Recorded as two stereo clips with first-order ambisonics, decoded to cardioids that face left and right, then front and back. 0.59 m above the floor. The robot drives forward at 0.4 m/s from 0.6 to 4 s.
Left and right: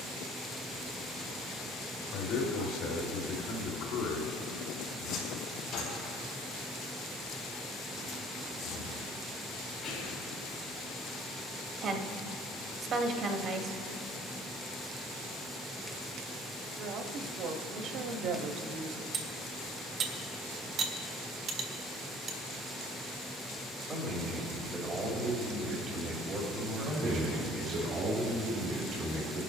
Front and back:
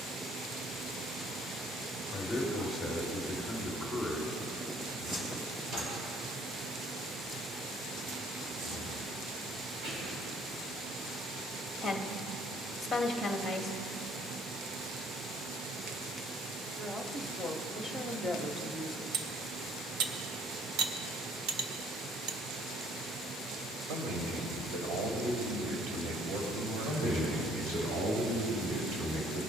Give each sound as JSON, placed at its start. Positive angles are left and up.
{"t": 2.1, "sound": "a man speaking", "azimuth_deg": 65, "distance_m": 2.5}
{"t": 4.9, "sound": "a cupboard door", "azimuth_deg": 130, "distance_m": 3.5}
{"t": 9.8, "sound": "whispering", "azimuth_deg": 155, "distance_m": 4.0}
{"t": 11.8, "sound": "a woman speaking", "azimuth_deg": -80, "distance_m": 0.8}
{"t": 16.8, "sound": "a woman speaking", "azimuth_deg": -90, "distance_m": 0.9}
{"t": 19.1, "sound": "cutlery clinking", "azimuth_deg": -150, "distance_m": 0.9}
{"t": 23.9, "sound": "a man speaking", "azimuth_deg": -155, "distance_m": 3.0}
{"t": 26.9, "sound": "a man speaking", "azimuth_deg": -140, "distance_m": 3.0}